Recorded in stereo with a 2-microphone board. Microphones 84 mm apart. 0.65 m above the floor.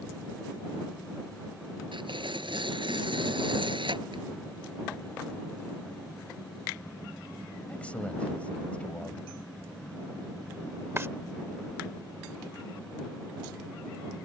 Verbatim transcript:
Excellent, said Mister Wog.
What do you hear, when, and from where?
1.9 s tearing paper: 80° right
7.7 s a man speaking: 15° left (ahead or behind)
11.0 s a drawer: 30° right (ahead or behind)